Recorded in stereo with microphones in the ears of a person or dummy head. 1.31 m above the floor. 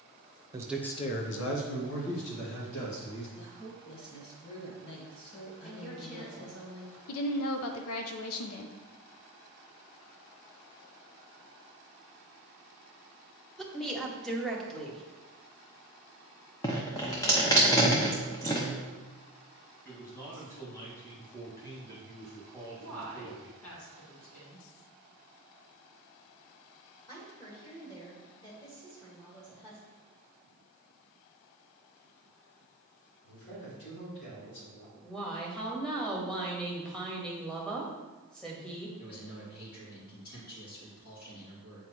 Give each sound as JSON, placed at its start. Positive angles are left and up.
{"t": 0.5, "sound": "a man speaking", "side_deg": -15, "distance_m": 0.8}
{"t": 3.4, "sound": "a woman speaking", "side_deg": 30, "distance_m": 1.9}
{"t": 5.6, "sound": "a woman speaking", "side_deg": 75, "distance_m": 2.5}
{"t": 7.1, "sound": "a woman speaking", "side_deg": 75, "distance_m": 0.6}
{"t": 13.6, "sound": "a woman speaking", "side_deg": 0, "distance_m": 0.9}
{"t": 16.6, "sound": "dripping", "side_deg": 20, "distance_m": 0.6}
{"t": 19.9, "sound": "a man speaking", "side_deg": 20, "distance_m": 2.5}
{"t": 22.7, "sound": "a woman speaking", "side_deg": 80, "distance_m": 2.5}
{"t": 27.1, "sound": "a woman speaking", "side_deg": 20, "distance_m": 2.0}
{"t": 33.2, "sound": "a man speaking", "side_deg": 65, "distance_m": 3.0}
{"t": 35.0, "sound": "a woman speaking", "side_deg": 10, "distance_m": 1.4}
{"t": 39.0, "sound": "a man speaking", "side_deg": 75, "distance_m": 2.5}